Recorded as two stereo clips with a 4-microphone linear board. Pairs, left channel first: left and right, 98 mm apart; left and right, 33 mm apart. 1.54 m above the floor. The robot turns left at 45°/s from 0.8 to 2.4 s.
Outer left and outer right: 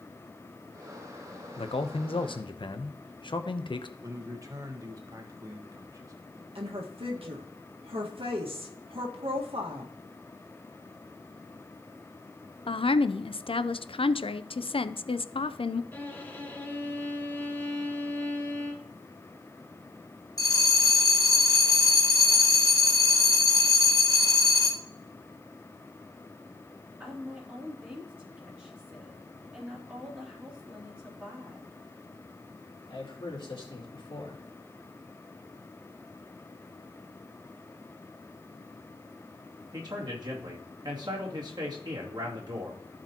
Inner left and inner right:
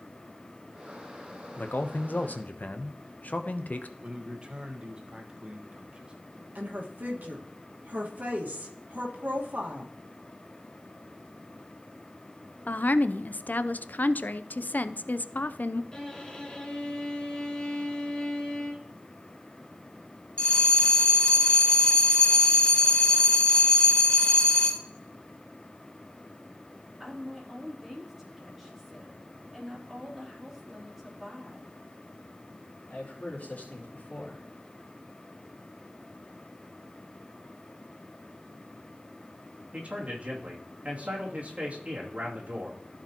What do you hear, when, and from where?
1.6 s a man speaking: 95° left, 0.8 m; by 3.9 s 60° left, 0.8 m
4.0 s a man speaking: 35° right (ahead or behind), 1.5 m
6.5 s a woman speaking: 70° right (ahead or behind), 1.7 m
12.7 s a woman speaking: 70° left (ahead or behind), 0.5 m
15.9 s a violin: 20° left (ahead or behind), 1.8 m
20.4 s a bell: 35° left (ahead or behind), 1.3 m
27.0 s a woman speaking: 15° right (ahead or behind), 3 m
32.9 s a man speaking: 55° left (ahead or behind), 3.5 m
39.7 s a man speaking: 45° right (ahead or behind), 2.5 m